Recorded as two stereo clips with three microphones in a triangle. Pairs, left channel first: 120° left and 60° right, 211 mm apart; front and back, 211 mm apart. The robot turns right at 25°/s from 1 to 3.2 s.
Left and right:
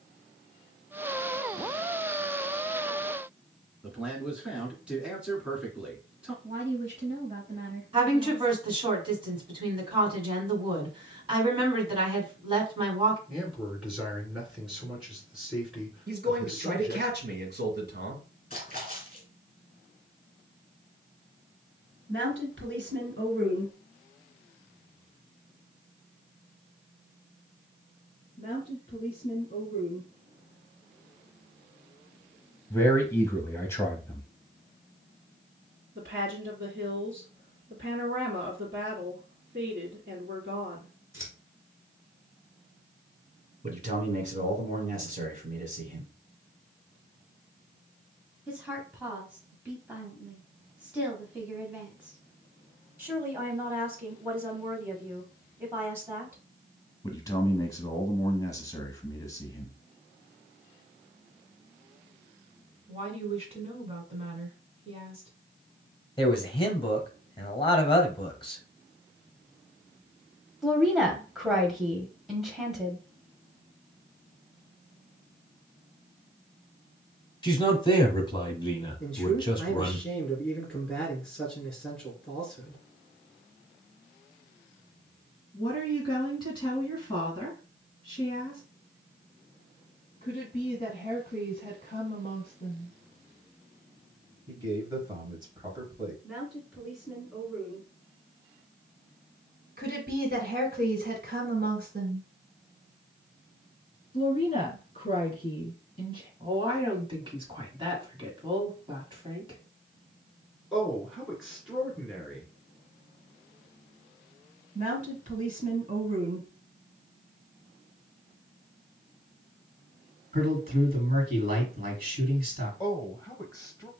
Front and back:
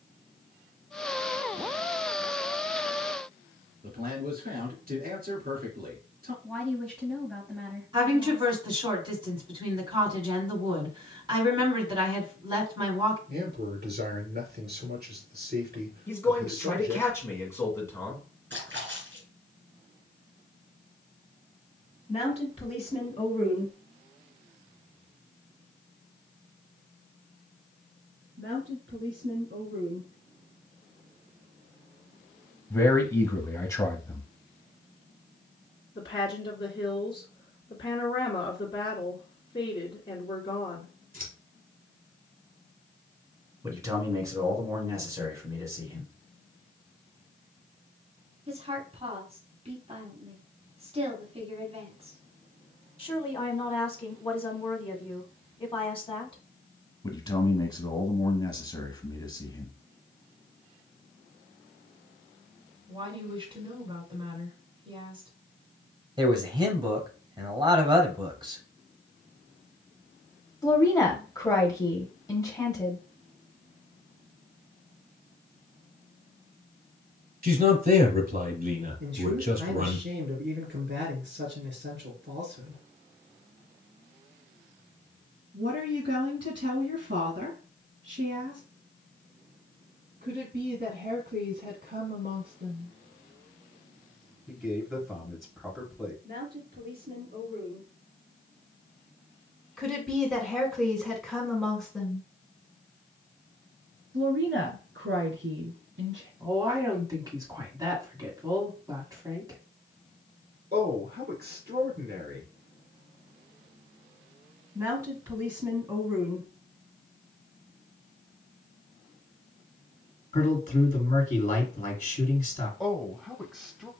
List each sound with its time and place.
3.8 s a man speaking: 145° right, 2.5 m
6.4 s a woman speaking: 90° right, 1.4 m
7.9 s a woman speaking: 120° right, 2 m
13.3 s a man speaking: 145° right, 3 m
16.1 s a man speaking: 75° right, 1.8 m
18.5 s a splash: straight behind, 2.5 m
22.1 s a woman speaking: 55° right, 2 m
28.4 s a woman speaking: straight behind, 2.5 m
32.7 s a man speaking: 60° left, 1.1 m
36.0 s a woman speaking: 55° right, 1.9 m
41.1 s scissors: 135° right, 2.5 m
43.6 s a man speaking: 110° right, 1.9 m
48.5 s a woman speaking: 140° right, 1.5 m
53.0 s a woman speaking: 5° left, 1.0 m
57.0 s a man speaking: 55° left, 1.2 m
62.9 s a woman speaking: 120° right, 2 m
66.2 s a man speaking: 145° left, 1.1 m
70.6 s a woman speaking: 25° left, 0.9 m
77.4 s a man speaking: straight behind, 1.2 m
79.0 s a man speaking: 155° right, 3.5 m
85.5 s a woman speaking: 175° right, 3 m
90.2 s a woman speaking: 170° left, 1.8 m
94.5 s a man speaking: 90° right, 1.5 m
96.2 s a woman speaking: 150° right, 2.5 m
99.8 s a woman speaking: 90° right, 1.8 m
104.1 s a woman speaking: straight behind, 2.5 m
106.4 s a woman speaking: 115° right, 2 m
110.7 s a man speaking: 150° right, 3 m
114.8 s a woman speaking: 110° right, 2.5 m
120.3 s a man speaking: 40° right, 2.5 m
122.8 s a man speaking: 85° left, 1.0 m